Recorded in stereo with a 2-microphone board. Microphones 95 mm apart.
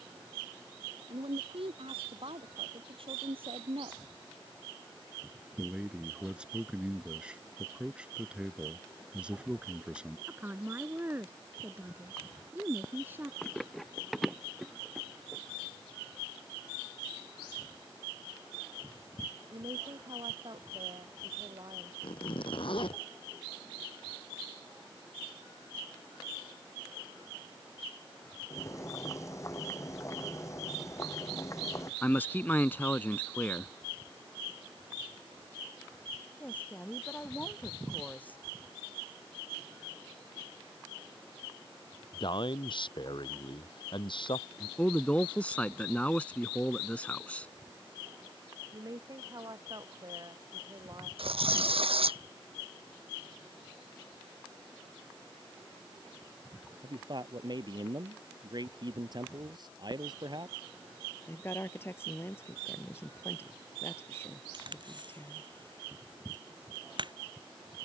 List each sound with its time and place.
1.1 s a woman speaking: 75° right (ahead or behind); by 4.0 s 65° right (ahead or behind)
5.6 s a man speaking: 10° right (ahead or behind)
10.3 s a woman speaking: 20° right (ahead or behind)
13.4 s running footsteps: 5° left (ahead or behind); by 15.4 s 5° right (ahead or behind)
19.5 s a woman speaking: 50° right (ahead or behind)
22.0 s a zipper: 65° left (ahead or behind)
28.5 s boiling: 30° left (ahead or behind)
32.0 s a man speaking: 20° left (ahead or behind)
36.4 s a woman speaking: 15° left (ahead or behind)
42.1 s a man speaking: 60° left (ahead or behind)
44.8 s a man speaking: 15° left (ahead or behind)
48.7 s a woman speaking: 45° right (ahead or behind)
51.2 s tearing paper: 75° right (ahead or behind)
56.8 s a man speaking: 50° right (ahead or behind)
61.3 s a woman speaking: 25° left (ahead or behind)
64.5 s tape being pulled: 50° right (ahead or behind)